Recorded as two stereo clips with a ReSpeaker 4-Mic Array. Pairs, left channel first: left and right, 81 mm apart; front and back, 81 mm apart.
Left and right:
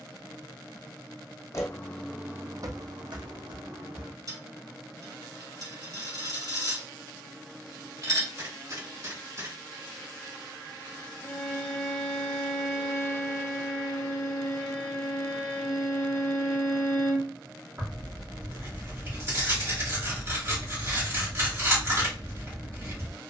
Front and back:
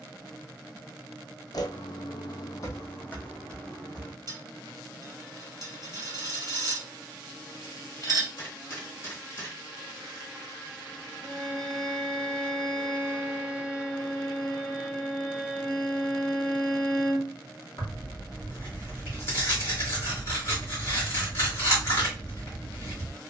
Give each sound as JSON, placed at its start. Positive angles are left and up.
{"t": 1.5, "sound": "footsteps", "azimuth_deg": 40, "distance_m": 0.7}
{"t": 4.3, "sound": "a dropped coin", "azimuth_deg": -50, "distance_m": 2.0}
{"t": 8.3, "sound": "a gunshot", "azimuth_deg": -50, "distance_m": 2.5}
{"t": 11.2, "sound": "a violin", "azimuth_deg": 85, "distance_m": 1.5}
{"t": 17.8, "sound": "tearing paper", "azimuth_deg": -45, "distance_m": 2.0}